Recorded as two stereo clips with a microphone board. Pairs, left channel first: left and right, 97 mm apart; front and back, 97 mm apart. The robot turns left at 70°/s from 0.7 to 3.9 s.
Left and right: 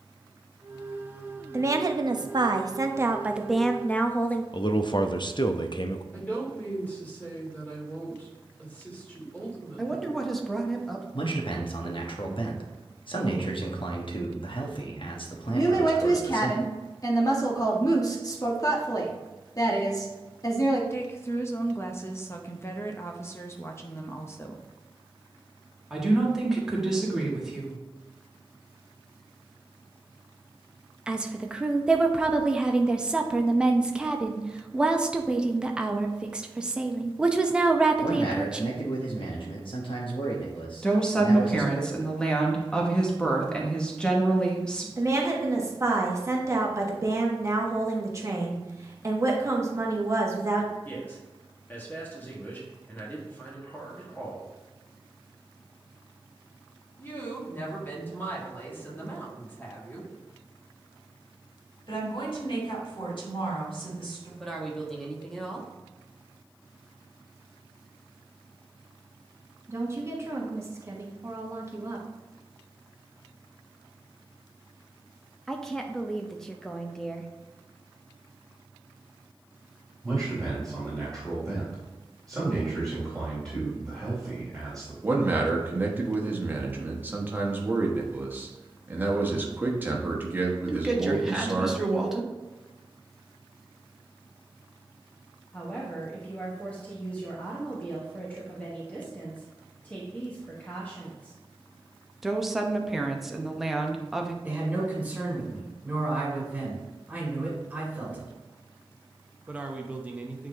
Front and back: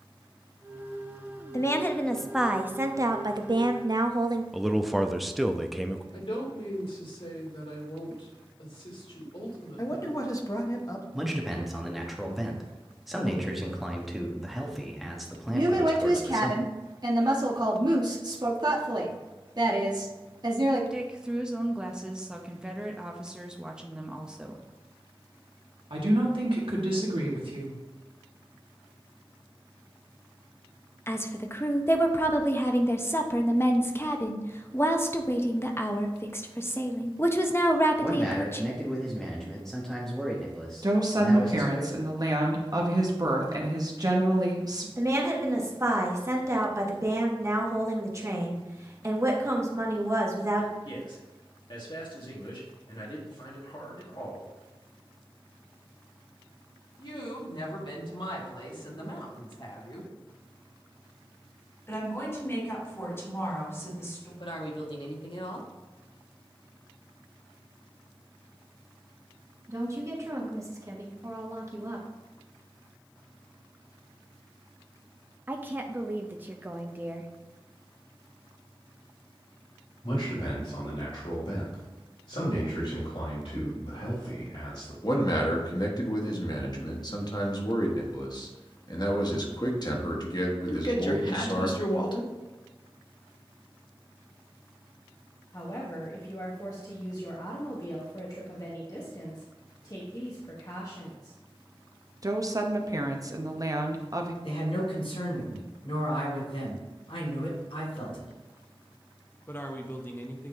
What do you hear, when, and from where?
1.5 s a woman speaking: 35° right, 0.6 m; by 4.4 s 160° left, 0.6 m
4.5 s a man speaking: 90° left, 0.5 m
6.1 s a woman speaking: 15° left, 2.5 m
9.8 s a man speaking: 5° left, 0.9 m
11.1 s a man speaking: 90° left, 1.0 m
15.5 s a woman speaking: 140° left, 1.1 m
20.9 s a woman speaking: 105° left, 0.6 m
25.9 s a woman speaking: 175° right, 1.7 m
31.1 s a woman speaking: 20° right, 0.7 m
38.0 s a man speaking: 85° left, 0.9 m
40.8 s a woman speaking: 165° left, 1.2 m
45.0 s a woman speaking: 135° right, 1.2 m
50.8 s a man speaking: 20° left, 1.4 m
57.0 s a woman speaking: 25° left, 1.8 m
61.9 s a woman speaking: 65° left, 3 m
64.4 s a man speaking: 5° left, 1.3 m
69.7 s a woman speaking: 135° right, 1.3 m
75.5 s a woman speaking: 165° left, 0.5 m
80.0 s a man speaking: 5° left, 2 m
85.0 s a man speaking: 25° right, 1.2 m
90.7 s a man speaking: 5° right, 1.2 m
95.5 s a woman speaking: 20° left, 1.0 m
102.2 s a woman speaking: 175° right, 0.7 m
104.4 s a man speaking: 15° right, 2.5 m
109.5 s a man speaking: 35° right, 0.7 m